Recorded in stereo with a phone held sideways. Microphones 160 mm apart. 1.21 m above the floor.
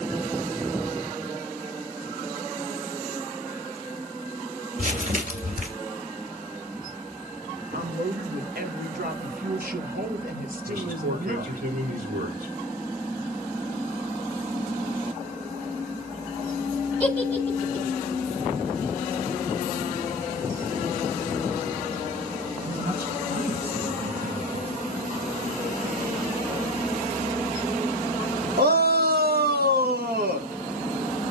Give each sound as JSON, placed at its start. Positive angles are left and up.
{"t": 4.8, "sound": "crumpling", "side_deg": -55, "distance_m": 2.5}
{"t": 7.7, "sound": "a man speaking", "side_deg": -65, "distance_m": 1.5}
{"t": 10.7, "sound": "a man speaking", "side_deg": -75, "distance_m": 4.5}
{"t": 17.0, "sound": "a giggle", "side_deg": 10, "distance_m": 1.9}
{"t": 22.6, "sound": "a man speaking", "side_deg": -80, "distance_m": 7.0}
{"t": 28.6, "sound": "a shout", "side_deg": -85, "distance_m": 1.2}